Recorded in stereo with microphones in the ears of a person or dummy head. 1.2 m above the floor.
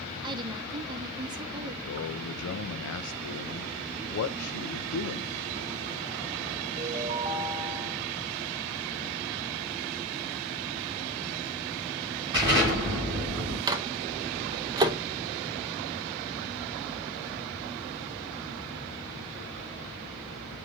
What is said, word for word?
I did not think anything so old. Well, the gentleman asked you what she was doing.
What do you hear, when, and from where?
0.2 s a woman speaking: 25° right (ahead or behind), 0.7 m
1.9 s a man speaking: 85° left, 0.6 m
6.8 s a ringtone: 30° right (ahead or behind), 3 m
12.3 s an explosion: 25° right (ahead or behind), 3 m
13.7 s a microwave: 25° right (ahead or behind), 0.5 m